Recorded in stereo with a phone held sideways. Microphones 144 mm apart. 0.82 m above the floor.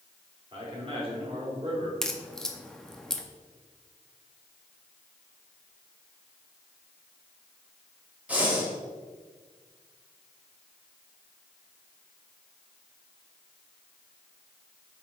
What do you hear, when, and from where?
0.5 s a man speaking: 40° right (ahead or behind), 2.5 m
2.0 s a crack: 5° left (ahead or behind), 0.7 m
8.3 s breathing: 10° right (ahead or behind), 2.5 m